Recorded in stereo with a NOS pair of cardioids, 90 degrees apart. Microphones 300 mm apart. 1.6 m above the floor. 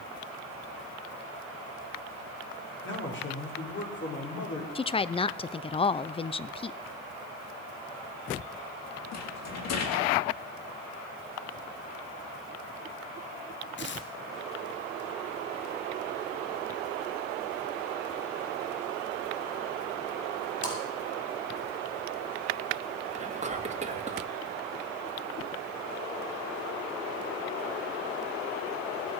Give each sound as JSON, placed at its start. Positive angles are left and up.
{"t": 2.8, "sound": "a man speaking", "azimuth_deg": 40, "distance_m": 5.5}
{"t": 4.8, "sound": "a woman speaking", "azimuth_deg": 20, "distance_m": 0.5}
{"t": 9.1, "sound": "a rattle", "azimuth_deg": 70, "distance_m": 2.5}
{"t": 13.8, "sound": "tearing paper", "azimuth_deg": 40, "distance_m": 1.4}
{"t": 20.6, "sound": "a splash", "azimuth_deg": 25, "distance_m": 6.5}
{"t": 23.1, "sound": "whispering", "azimuth_deg": -25, "distance_m": 3.0}